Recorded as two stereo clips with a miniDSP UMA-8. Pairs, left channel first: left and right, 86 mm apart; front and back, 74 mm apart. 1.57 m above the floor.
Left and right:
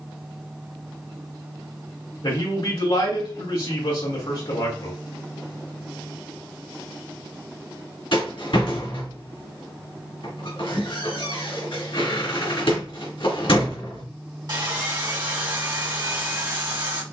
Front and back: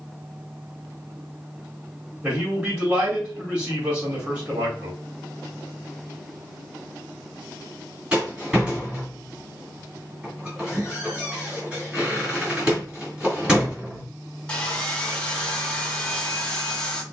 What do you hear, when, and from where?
2.2 s a man speaking: 105° left, 2 m
8.1 s a rattle: 100° left, 2.5 m
14.5 s sawing: 70° right, 1.4 m